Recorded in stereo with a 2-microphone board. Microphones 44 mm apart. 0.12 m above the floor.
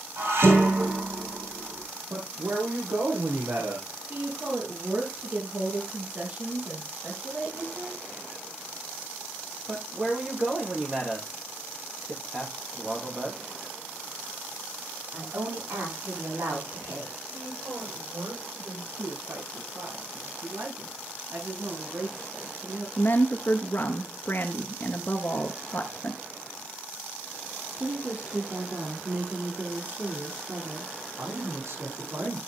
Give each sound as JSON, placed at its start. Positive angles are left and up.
{"t": 0.2, "sound": "dishes clattering", "side_deg": -60, "distance_m": 4.0}
{"t": 2.1, "sound": "a man speaking", "side_deg": -65, "distance_m": 3.0}
{"t": 4.1, "sound": "a woman speaking", "side_deg": -55, "distance_m": 2.5}
{"t": 9.7, "sound": "a man speaking", "side_deg": -30, "distance_m": 3.5}
{"t": 15.1, "sound": "a woman speaking", "side_deg": -75, "distance_m": 9.0}
{"t": 17.3, "sound": "a woman speaking", "side_deg": -75, "distance_m": 8.5}
{"t": 19.0, "sound": "a woman speaking", "side_deg": -75, "distance_m": 6.0}
{"t": 23.0, "sound": "a woman speaking", "side_deg": 50, "distance_m": 1.7}
{"t": 27.8, "sound": "a woman speaking", "side_deg": -45, "distance_m": 2.5}
{"t": 31.2, "sound": "a man speaking", "side_deg": -70, "distance_m": 8.0}